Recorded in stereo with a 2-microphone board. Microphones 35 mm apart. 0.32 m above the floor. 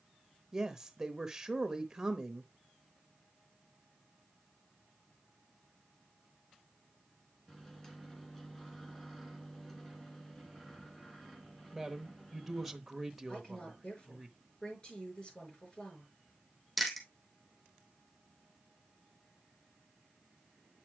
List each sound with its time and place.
0.5 s a woman speaking: 15° right (ahead or behind), 0.8 m
7.5 s a microwave: 10° left (ahead or behind), 2.5 m
11.7 s a man speaking: centre (ahead or behind), 1.0 m
13.3 s a woman speaking: 25° left (ahead or behind), 5.5 m
16.8 s chewing: centre (ahead or behind), 2 m